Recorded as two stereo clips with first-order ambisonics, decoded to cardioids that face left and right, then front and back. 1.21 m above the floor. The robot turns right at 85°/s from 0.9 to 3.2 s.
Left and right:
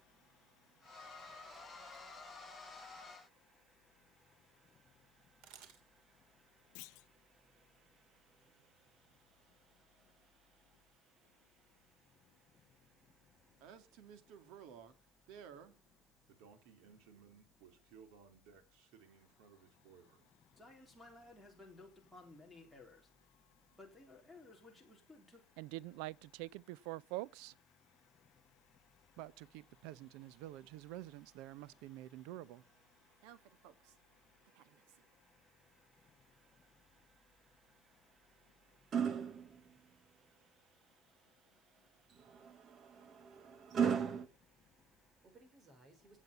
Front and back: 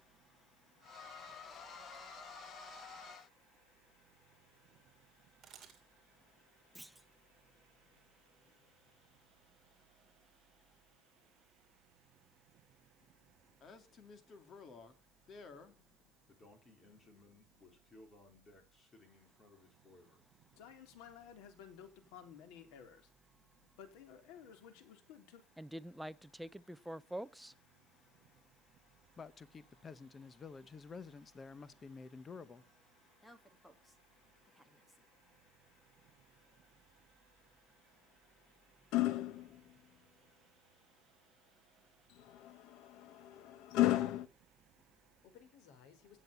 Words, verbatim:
As to Mister Verloc, there... The donkey engineman was killed on deck sitting in front of his boiler. Science, my lad, has been built upon many errors, but they are errors which it was good to... And didn't like to take it before folks? But to keep the peasant in his village, his residence there must be made endurable. Now for the folks. I've had enough. Opening his eyes, he was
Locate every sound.
5.4 s a camera shutter: 115° right, 3 m
6.8 s a clunk: 95° left, 0.6 m
13.6 s a man speaking: 60° right, 2 m
16.3 s a man speaking: 70° right, 4 m
20.6 s a man speaking: straight ahead, 4 m
25.6 s a woman speaking: 90° right, 0.5 m
29.2 s a man speaking: 70° right, 0.8 m
33.2 s a woman speaking: 85° right, 1.8 m
38.9 s hammering: 30° right, 1.2 m
45.2 s a man speaking: 25° right, 4 m